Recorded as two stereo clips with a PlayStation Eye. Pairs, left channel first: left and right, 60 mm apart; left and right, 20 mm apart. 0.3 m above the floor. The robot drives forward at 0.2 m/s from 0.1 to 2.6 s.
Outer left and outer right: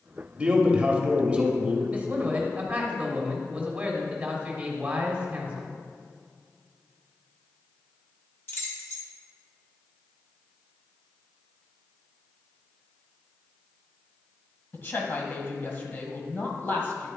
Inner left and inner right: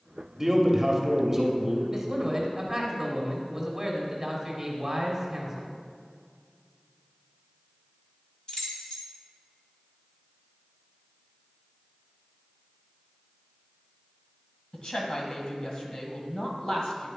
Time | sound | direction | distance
0.4 | a man speaking | 20° right (ahead or behind) | 1.0 m
1.9 | a man speaking | 25° right (ahead or behind) | 1.1 m
8.5 | keys jangling | 40° left (ahead or behind) | 1.4 m
14.7 | a woman speaking | 40° left (ahead or behind) | 1.5 m